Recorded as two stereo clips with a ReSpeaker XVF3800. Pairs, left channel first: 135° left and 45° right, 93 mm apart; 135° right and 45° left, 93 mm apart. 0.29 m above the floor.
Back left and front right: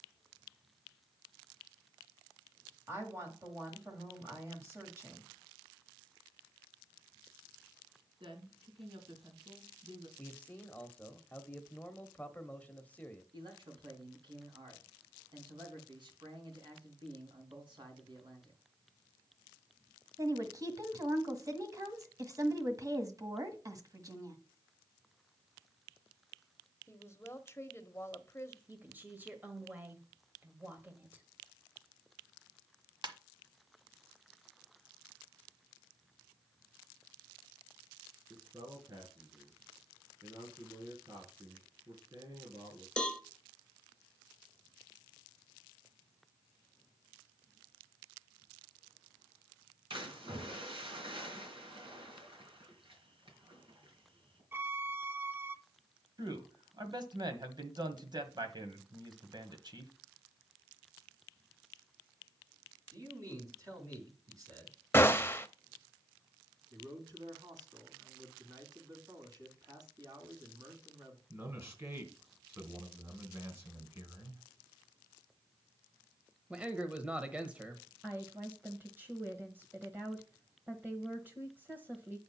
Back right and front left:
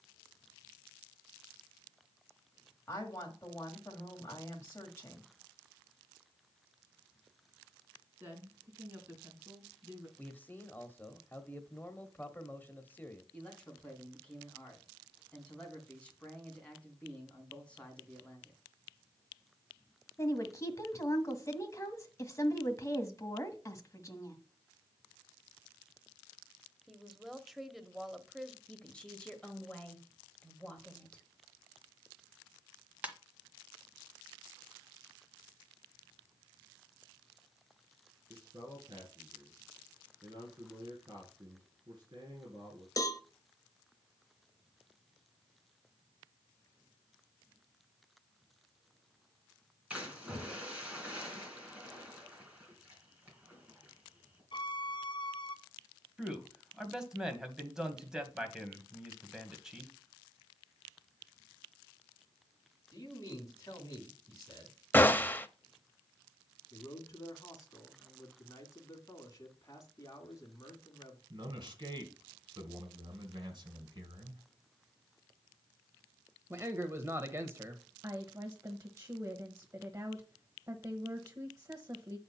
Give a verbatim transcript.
I want the one for whom I am searching. Then, picking up the pencils, we have seen also how the abnormal proper motion of Sirius, electroplating became an art, and telegraphy sprang into active being on both sides of the Atlantic. Then he would keep him till Uncle Sidney comes? If somebody would pay his board? Asked Virginia. He was well treated while a prisoner. You could choose your own way and walk in it. His fellow passengers, in unfamiliar costumes, were standing about with True. Our best men have been done to death by him, mused the bandit chief. Do you mean to tell me, he said. They rode to their hostel, and with the knights of their fellowship, passed the hours in mirth and revel. None escaped, said one of them, advancing and peering. My anger was not against her. I advised them to chew it and spit it out, but they were too excessively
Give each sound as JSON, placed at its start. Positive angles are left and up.
{"t": 2.9, "sound": "a woman speaking", "azimuth_deg": -90, "distance_m": 1.8}
{"t": 8.2, "sound": "a woman speaking", "azimuth_deg": -20, "distance_m": 3.0}
{"t": 10.2, "sound": "a man speaking", "azimuth_deg": -175, "distance_m": 1.0}
{"t": 13.3, "sound": "a man speaking", "azimuth_deg": -60, "distance_m": 3.0}
{"t": 20.2, "sound": "a woman speaking", "azimuth_deg": -85, "distance_m": 1.6}
{"t": 26.9, "sound": "a woman speaking", "azimuth_deg": 130, "distance_m": 0.9}
{"t": 28.7, "sound": "a woman speaking", "azimuth_deg": -75, "distance_m": 1.5}
{"t": 33.0, "sound": "a ringtone", "azimuth_deg": -25, "distance_m": 1.3}
{"t": 38.3, "sound": "a man speaking", "azimuth_deg": 5, "distance_m": 4.5}
{"t": 43.0, "sound": "a cowbell", "azimuth_deg": -150, "distance_m": 0.8}
{"t": 49.9, "sound": "a splash", "azimuth_deg": -30, "distance_m": 3.5}
{"t": 54.5, "sound": "a violin", "azimuth_deg": -110, "distance_m": 0.7}
{"t": 56.2, "sound": "a man speaking", "azimuth_deg": -35, "distance_m": 1.5}
{"t": 62.9, "sound": "a man speaking", "azimuth_deg": -90, "distance_m": 2.5}
{"t": 64.9, "sound": "a gunshot", "azimuth_deg": 175, "distance_m": 0.6}
{"t": 66.7, "sound": "a man speaking", "azimuth_deg": -85, "distance_m": 2.5}
{"t": 71.3, "sound": "a man speaking", "azimuth_deg": 15, "distance_m": 2.5}
{"t": 76.5, "sound": "a man speaking", "azimuth_deg": 20, "distance_m": 1.1}
{"t": 78.0, "sound": "a woman speaking", "azimuth_deg": 15, "distance_m": 1.1}